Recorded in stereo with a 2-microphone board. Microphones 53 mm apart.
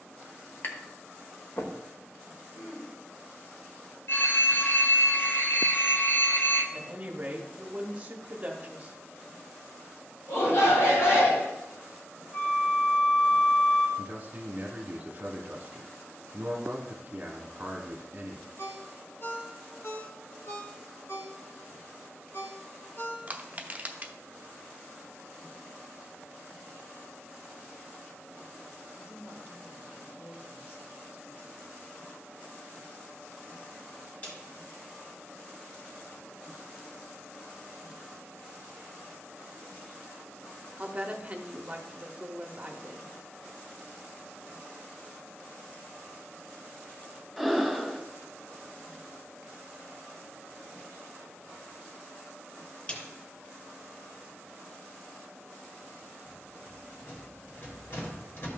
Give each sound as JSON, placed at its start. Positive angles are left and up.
{"t": 0.6, "sound": "tapping", "side_deg": 50, "distance_m": 1.0}
{"t": 2.5, "sound": "throat clearing", "side_deg": 75, "distance_m": 3.5}
{"t": 4.1, "sound": "a phone ringing", "side_deg": 50, "distance_m": 1.3}
{"t": 6.7, "sound": "a woman speaking", "side_deg": -25, "distance_m": 1.0}
{"t": 10.3, "sound": "a shout", "side_deg": 70, "distance_m": 2.5}
{"t": 12.3, "sound": "a flute", "side_deg": 55, "distance_m": 2.5}
{"t": 14.0, "sound": "a man speaking", "side_deg": -35, "distance_m": 1.1}
{"t": 18.6, "sound": "a ringtone", "side_deg": 55, "distance_m": 1.5}
{"t": 23.3, "sound": "crushing", "side_deg": -30, "distance_m": 0.7}
{"t": 28.9, "sound": "a woman speaking", "side_deg": 65, "distance_m": 3.5}
{"t": 34.2, "sound": "a snare drum", "side_deg": 30, "distance_m": 4.0}
{"t": 40.8, "sound": "a woman speaking", "side_deg": -30, "distance_m": 0.9}
{"t": 47.4, "sound": "breathing", "side_deg": 5, "distance_m": 1.0}
{"t": 52.9, "sound": "a snare drum", "side_deg": 30, "distance_m": 3.0}
{"t": 56.2, "sound": "a rattle", "side_deg": 55, "distance_m": 2.5}